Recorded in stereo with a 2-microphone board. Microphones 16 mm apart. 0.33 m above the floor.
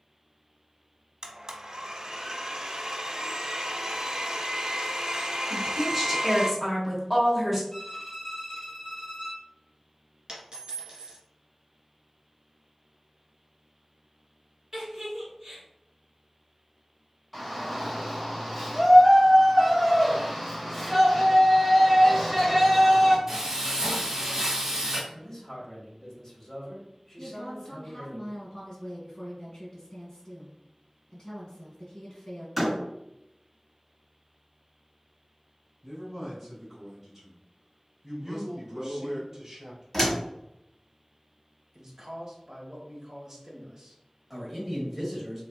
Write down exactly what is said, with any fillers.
He pinched Eric's arm with all her... way before he ventured to stand still and tell himself that he had failed. Never mind, said the coadjutor. You must be well aware to shatter. It is caused by what we call a stimulus. Our Indian visitors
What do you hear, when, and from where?
1.2 s a blender: 55° right (ahead or behind), 0.5 m
5.5 s a woman speaking: centre (ahead or behind), 1.1 m
7.7 s a violin: 40° left (ahead or behind), 1.6 m
10.3 s a dropped coin: 50° right (ahead or behind), 1.4 m
14.7 s a giggle: 30° right (ahead or behind), 1.6 m
17.3 s a shout: 10° left (ahead or behind), 1.4 m
23.3 s frying: 30° right (ahead or behind), 1.7 m
25.1 s a man speaking: 30° left (ahead or behind), 1.3 m
27.2 s a woman speaking: 30° left (ahead or behind), 1.1 m
32.6 s a door slam: 10° right (ahead or behind), 1.9 m
35.8 s a man speaking: 10° right (ahead or behind), 2.0 m
38.2 s a man speaking: 25° right (ahead or behind), 1.2 m
39.9 s a door slam: 15° left (ahead or behind), 1.4 m
41.7 s a man speaking: 35° right (ahead or behind), 1.0 m
44.3 s a man speaking: 15° right (ahead or behind), 1.4 m